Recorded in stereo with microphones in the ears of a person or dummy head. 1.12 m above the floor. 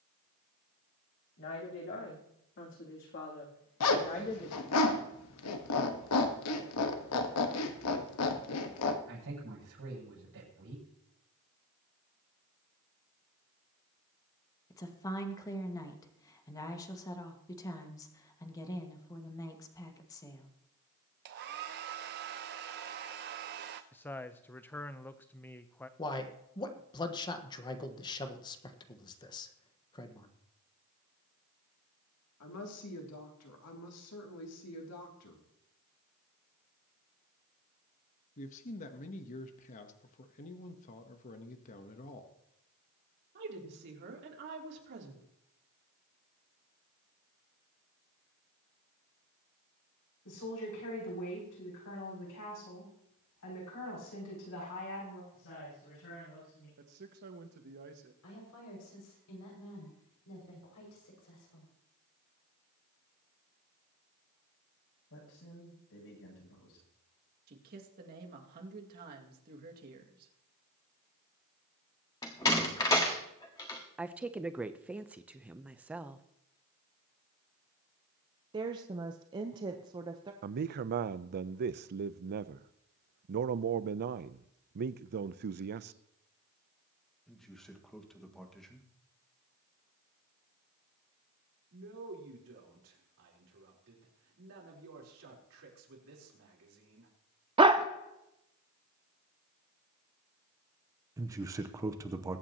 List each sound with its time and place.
1.4 s a woman speaking: 70° left (ahead or behind), 4 m; by 4.8 s 15° left (ahead or behind), 2 m
3.8 s a zipper: 80° left, 1.3 m
9.1 s a man speaking: 75° right (ahead or behind), 7 m
14.7 s a woman speaking: 15° left (ahead or behind), 1.6 m
21.2 s a hair dryer: 50° right (ahead or behind), 0.7 m
23.9 s a man speaking: 5° left (ahead or behind), 0.6 m
26.0 s a man speaking: 20° left (ahead or behind), 1.2 m
32.4 s a woman speaking: 75° left (ahead or behind), 2.5 m
38.4 s a man speaking: 35° left (ahead or behind), 1.0 m
43.4 s a woman speaking: 55° right (ahead or behind), 3 m
50.2 s a woman speaking: 80° left, 7 m
55.3 s a man speaking: 80° left, 8.5 m
56.8 s a man speaking: 50° right (ahead or behind), 1.5 m
58.2 s a woman speaking: 85° left, 6 m
65.1 s a man speaking: 65° left (ahead or behind), 7.5 m
67.5 s a man speaking: 45° right (ahead or behind), 2 m
72.2 s a door slam: 15° left (ahead or behind), 1.5 m
74.0 s a woman speaking: 5° right (ahead or behind), 0.6 m
78.5 s a woman speaking: 20° right (ahead or behind), 0.7 m
80.4 s a man speaking: 45° right (ahead or behind), 0.5 m
87.3 s a man speaking: centre (ahead or behind), 1.5 m
91.7 s a man speaking: 70° right (ahead or behind), 3.5 m
97.6 s a dog barking: 25° right (ahead or behind), 0.7 m
101.2 s a man speaking: 15° right (ahead or behind), 0.7 m